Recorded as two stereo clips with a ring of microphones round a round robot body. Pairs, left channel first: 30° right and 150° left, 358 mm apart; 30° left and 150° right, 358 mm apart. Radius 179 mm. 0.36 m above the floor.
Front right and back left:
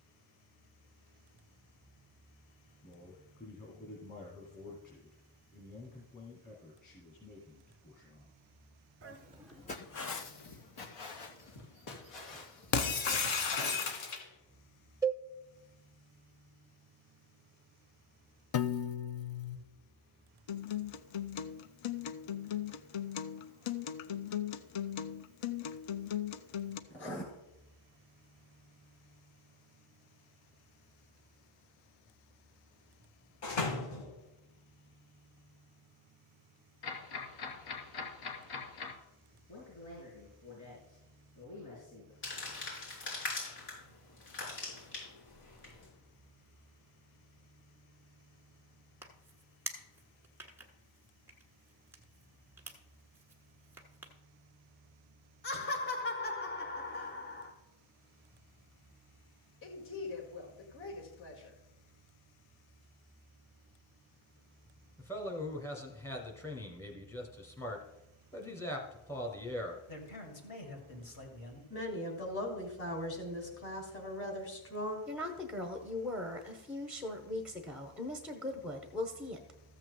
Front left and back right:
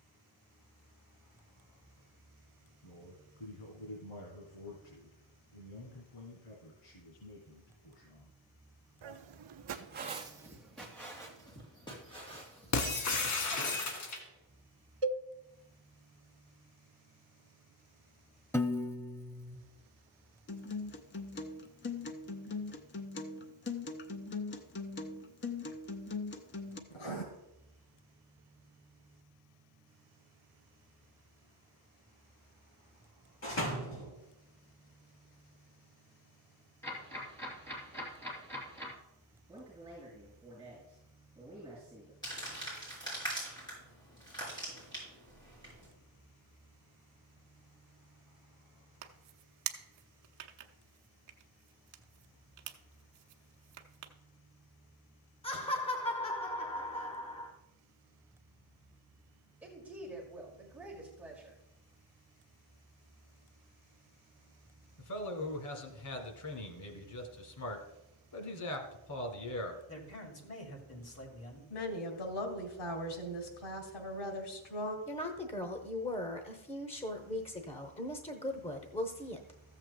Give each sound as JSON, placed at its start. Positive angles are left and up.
{"t": 2.8, "sound": "a man speaking", "azimuth_deg": 35, "distance_m": 3.0}
{"t": 9.0, "sound": "footsteps", "azimuth_deg": -160, "distance_m": 1.0}
{"t": 12.7, "sound": "breaking glass", "azimuth_deg": -15, "distance_m": 1.7}
{"t": 15.0, "sound": "a cowbell", "azimuth_deg": -130, "distance_m": 1.0}
{"t": 18.5, "sound": "a piano", "azimuth_deg": -55, "distance_m": 0.8}
{"t": 20.5, "sound": "a guitar", "azimuth_deg": -30, "distance_m": 0.6}
{"t": 26.9, "sound": "writing", "azimuth_deg": 30, "distance_m": 4.0}
{"t": 33.4, "sound": "a door slam", "azimuth_deg": -25, "distance_m": 5.0}
{"t": 36.8, "sound": "ticking", "azimuth_deg": -55, "distance_m": 2.0}
{"t": 39.5, "sound": "a man speaking", "azimuth_deg": -65, "distance_m": 5.5}
{"t": 42.2, "sound": "crumpling", "azimuth_deg": -50, "distance_m": 5.5}
{"t": 49.0, "sound": "a crack", "azimuth_deg": -125, "distance_m": 0.9}
{"t": 55.4, "sound": "laughter", "azimuth_deg": -25, "distance_m": 1.1}
{"t": 59.6, "sound": "a woman speaking", "azimuth_deg": -65, "distance_m": 1.8}
{"t": 65.0, "sound": "a man speaking", "azimuth_deg": 50, "distance_m": 1.7}
{"t": 69.9, "sound": "a man speaking", "azimuth_deg": -15, "distance_m": 2.5}
{"t": 71.7, "sound": "a woman speaking", "azimuth_deg": 25, "distance_m": 2.5}
{"t": 75.1, "sound": "a woman speaking", "azimuth_deg": 70, "distance_m": 0.9}